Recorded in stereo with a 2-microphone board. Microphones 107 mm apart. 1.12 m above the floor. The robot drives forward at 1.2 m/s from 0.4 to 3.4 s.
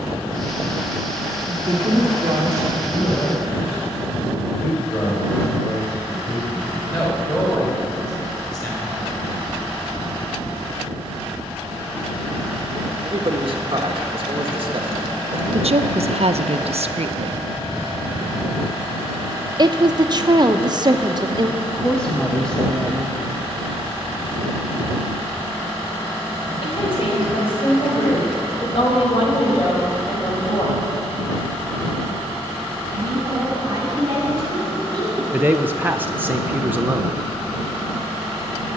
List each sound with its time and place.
1.5 s a woman speaking: 50° right (ahead or behind), 1.9 m; by 2.8 s 25° right (ahead or behind), 3 m
2.9 s a man speaking: 35° left (ahead or behind), 6 m; by 7.2 s 40° left (ahead or behind), 5.5 m
6.9 s a man speaking: 30° left (ahead or behind), 4.5 m
13.0 s a man speaking: 50° right (ahead or behind), 1.5 m
15.5 s a woman speaking: 70° right (ahead or behind), 0.6 m
19.6 s a woman speaking: 40° right (ahead or behind), 0.7 m
21.6 s a woman speaking: 10° left (ahead or behind), 0.8 m
26.6 s a woman speaking: 60° left (ahead or behind), 5.5 m
32.9 s a woman speaking: 35° right (ahead or behind), 5.5 m
35.3 s a man speaking: 15° right (ahead or behind), 0.5 m